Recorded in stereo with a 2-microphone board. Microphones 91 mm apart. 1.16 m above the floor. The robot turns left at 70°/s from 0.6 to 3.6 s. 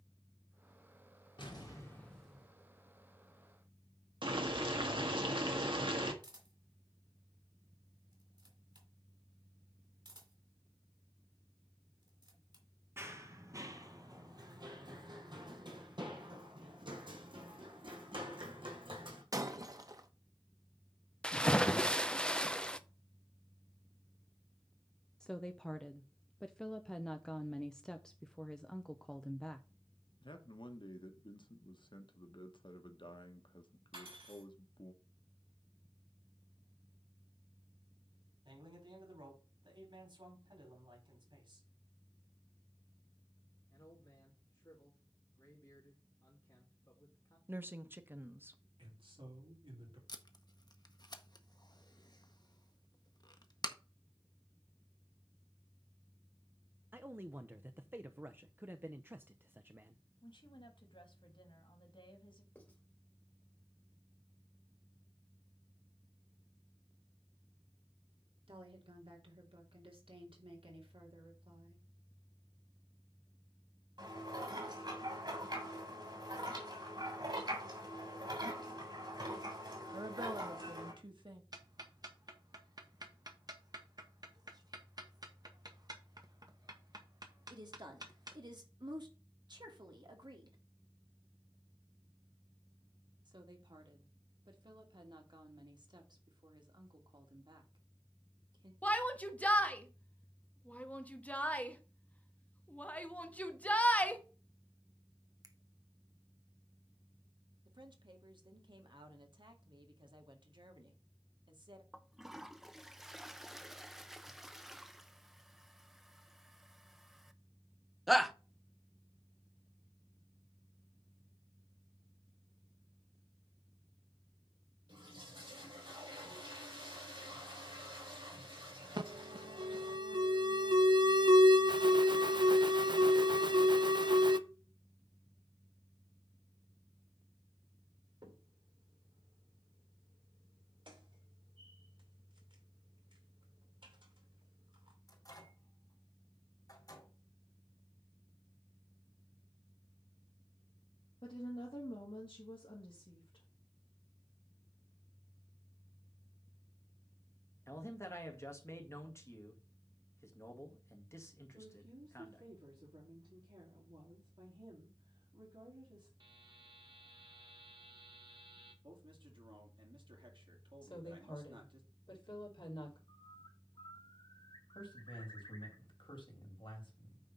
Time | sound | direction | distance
1.4 | an explosion | 60° left | 2 m
4.2 | boiling | 65° right (ahead or behind) | 1.5 m
6.2 | a camera shutter | 55° right (ahead or behind) | 2.5 m
13.0 | running footsteps | 30° right (ahead or behind) | 1.3 m
19.3 | breaking glass | 40° right (ahead or behind) | 0.8 m
21.2 | a splash | 10° left (ahead or behind) | 0.6 m
25.2 | a woman speaking | 10° left (ahead or behind) | 0.6 m
30.2 | a man speaking | 65° left (ahead or behind) | 1.2 m
33.9 | cutlery clinking | 85° right | 5 m
38.5 | a man speaking | 65° right (ahead or behind) | 4.5 m
43.7 | a man speaking | 45° left (ahead or behind) | 3 m
47.5 | a woman speaking | 25° right (ahead or behind) | 0.8 m
48.8 | a man speaking | 80° right | 3 m
50.1 | tape being pulled | 50° left (ahead or behind) | 0.8 m
56.9 | a man speaking | 20° right (ahead or behind) | 0.6 m
60.2 | a woman speaking | 65° left (ahead or behind) | 1.8 m
62.5 | writing | 20° left (ahead or behind) | 2 m
68.5 | a woman speaking | 85° right | 3 m
74.0 | dishes clattering | 55° right (ahead or behind) | 3 m
79.9 | a woman speaking | 60° right (ahead or behind) | 1.8 m
81.5 | ticking | 45° right (ahead or behind) | 1.1 m
87.5 | a woman speaking | 55° right (ahead or behind) | 2 m
93.2 | a woman speaking | 55° right (ahead or behind) | 1.9 m
98.8 | a shout | 15° left (ahead or behind) | 1.3 m
105.4 | a finger snap | 40° right (ahead or behind) | 0.9 m
107.7 | a woman speaking | 60° right (ahead or behind) | 1.7 m
111.9 | a toilet flushing | centre (ahead or behind) | 0.7 m
118.1 | a shout | centre (ahead or behind) | 0.7 m
124.9 | a toilet flushing | 70° right (ahead or behind) | 5 m
129.0 | an alarm | 55° right (ahead or behind) | 0.5 m
138.2 | a crack | 65° right (ahead or behind) | 2.5 m
145.1 | a microwave | 40° left (ahead or behind) | 3.5 m
151.2 | a woman speaking | 70° left (ahead or behind) | 2 m
157.7 | a man speaking | 30° left (ahead or behind) | 2 m
161.5 | a woman speaking | 70° right (ahead or behind) | 3 m
166.2 | a buzzer | 60° right (ahead or behind) | 1.5 m
168.8 | a man speaking | 65° right (ahead or behind) | 2.5 m
170.8 | a woman speaking | 60° left (ahead or behind) | 3 m
173.1 | a bird | 80° left | 3.5 m
174.8 | a man speaking | 65° left (ahead or behind) | 3.5 m